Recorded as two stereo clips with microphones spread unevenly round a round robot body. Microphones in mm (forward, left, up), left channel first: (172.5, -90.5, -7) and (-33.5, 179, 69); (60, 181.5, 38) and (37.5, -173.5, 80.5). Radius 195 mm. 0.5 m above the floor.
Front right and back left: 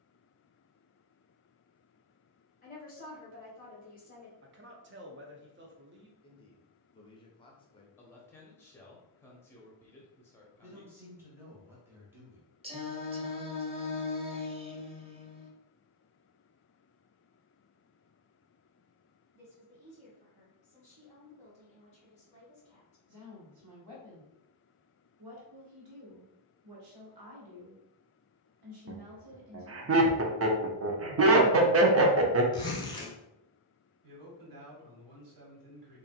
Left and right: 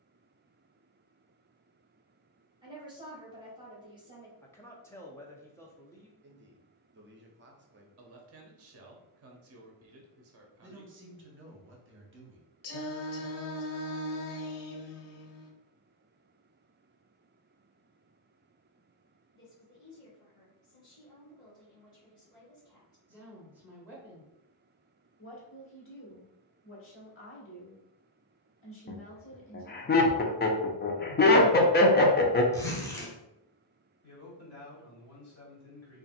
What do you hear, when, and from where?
2.6 s a woman speaking: 15° right, 1.6 m
4.4 s a man speaking: 130° left, 0.7 m
6.2 s a man speaking: 65° right, 0.8 m
8.0 s a man speaking: 110° right, 0.8 m
10.6 s a man speaking: 135° right, 1.1 m
12.6 s singing: 55° left, 0.8 m
19.3 s a woman speaking: 10° left, 2 m
23.1 s a woman speaking: 175° left, 1.4 m
25.2 s a woman speaking: 125° left, 1.7 m
28.9 s laughter: 95° left, 0.8 m
32.5 s a zipper: 10° left, 1.2 m
34.0 s a man speaking: 115° left, 1.9 m